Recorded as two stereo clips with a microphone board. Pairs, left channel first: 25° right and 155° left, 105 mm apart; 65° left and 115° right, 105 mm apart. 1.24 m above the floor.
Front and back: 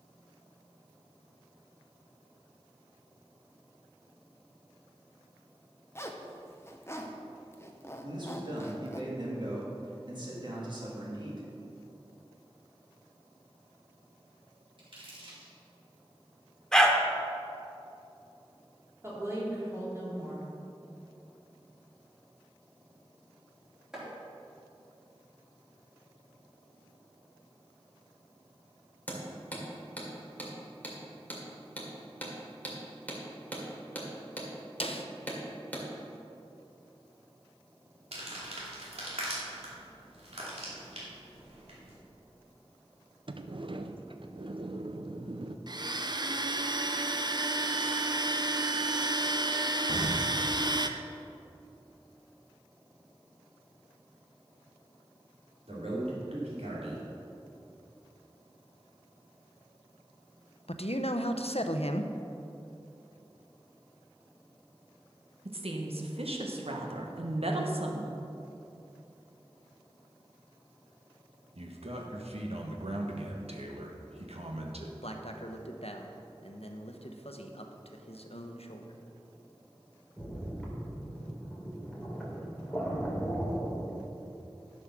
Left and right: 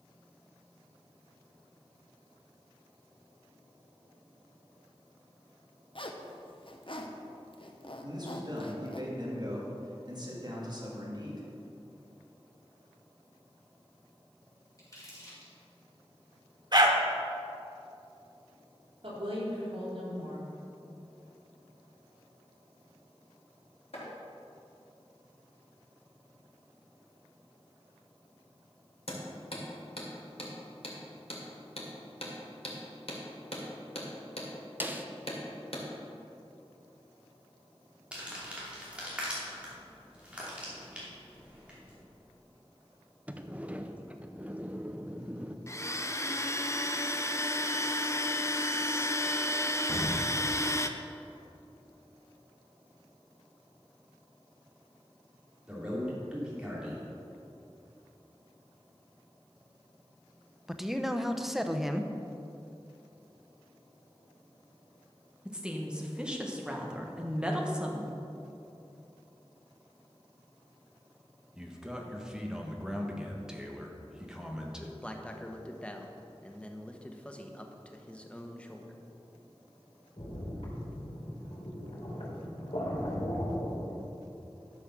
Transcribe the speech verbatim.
When this was done, he bade them go and sit down to supper and eat. But William could hold no more. But do you know how to settle him? It seems vicious, rather, and meddlesome. You've got your feet on the ground again, Taylor, he commented. Blackbacker looked down, and then lifted Fuzzy up to his own shoulder.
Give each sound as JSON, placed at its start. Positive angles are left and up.
{"t": 6.0, "sound": "a zipper", "azimuth_deg": 40, "distance_m": 0.8}
{"t": 8.0, "sound": "a man speaking", "azimuth_deg": -160, "distance_m": 2.5}
{"t": 14.8, "sound": "crumpling", "azimuth_deg": 125, "distance_m": 4.0}
{"t": 16.7, "sound": "a dog barking", "azimuth_deg": -105, "distance_m": 1.0}
{"t": 19.0, "sound": "a woman speaking", "azimuth_deg": -140, "distance_m": 3.5}
{"t": 23.9, "sound": "chopping", "azimuth_deg": 75, "distance_m": 3.5}
{"t": 29.1, "sound": "hammering", "azimuth_deg": 50, "distance_m": 2.0}
{"t": 34.8, "sound": "a snare drum", "azimuth_deg": -40, "distance_m": 0.6}
{"t": 38.1, "sound": "crumpling", "azimuth_deg": 170, "distance_m": 2.5}
{"t": 43.3, "sound": "a sliding door", "azimuth_deg": 175, "distance_m": 0.5}
{"t": 45.7, "sound": "a blender", "azimuth_deg": 125, "distance_m": 0.5}
{"t": 49.9, "sound": "an explosion", "azimuth_deg": 120, "distance_m": 0.9}
{"t": 55.7, "sound": "a man speaking", "azimuth_deg": 165, "distance_m": 3.0}
{"t": 60.7, "sound": "a man speaking", "azimuth_deg": -25, "distance_m": 0.7}
{"t": 65.5, "sound": "a woman speaking", "azimuth_deg": 165, "distance_m": 1.3}
{"t": 71.5, "sound": "a man speaking", "azimuth_deg": 165, "distance_m": 1.3}
{"t": 75.0, "sound": "a man speaking", "azimuth_deg": -10, "distance_m": 1.0}
{"t": 80.2, "sound": "a splash", "azimuth_deg": 70, "distance_m": 2.5}